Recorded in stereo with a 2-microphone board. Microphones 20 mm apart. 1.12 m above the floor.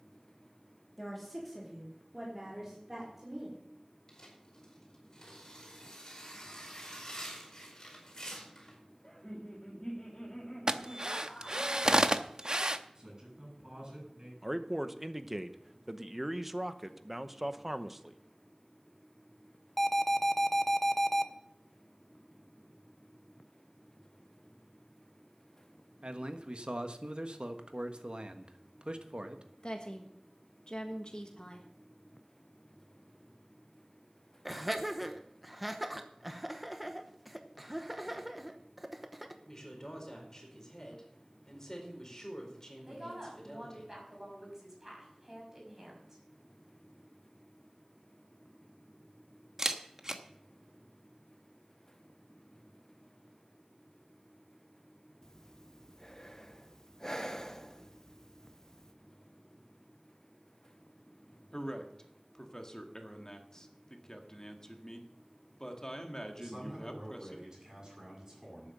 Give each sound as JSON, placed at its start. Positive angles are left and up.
{"t": 1.0, "sound": "a woman speaking", "side_deg": 10, "distance_m": 2.5}
{"t": 4.1, "sound": "tearing paper", "side_deg": 30, "distance_m": 5.0}
{"t": 9.0, "sound": "laughter", "side_deg": 35, "distance_m": 2.5}
{"t": 10.7, "sound": "a drill", "side_deg": -40, "distance_m": 0.7}
{"t": 12.9, "sound": "a man speaking", "side_deg": -35, "distance_m": 8.0}
{"t": 14.4, "sound": "a man speaking", "side_deg": -15, "distance_m": 0.8}
{"t": 19.8, "sound": "an alarm", "side_deg": 0, "distance_m": 0.8}
{"t": 26.0, "sound": "a man speaking", "side_deg": -60, "distance_m": 1.2}
{"t": 29.6, "sound": "a woman speaking", "side_deg": 45, "distance_m": 1.5}
{"t": 34.5, "sound": "laughter", "side_deg": -5, "distance_m": 0.9}
{"t": 39.5, "sound": "a woman speaking", "side_deg": 30, "distance_m": 5.0}
{"t": 42.9, "sound": "a woman speaking", "side_deg": -15, "distance_m": 6.0}
{"t": 49.6, "sound": "a camera shutter", "side_deg": -25, "distance_m": 1.1}
{"t": 55.2, "sound": "breathing", "side_deg": 25, "distance_m": 1.0}
{"t": 61.5, "sound": "a man speaking", "side_deg": 30, "distance_m": 1.7}
{"t": 66.4, "sound": "a man speaking", "side_deg": -30, "distance_m": 8.0}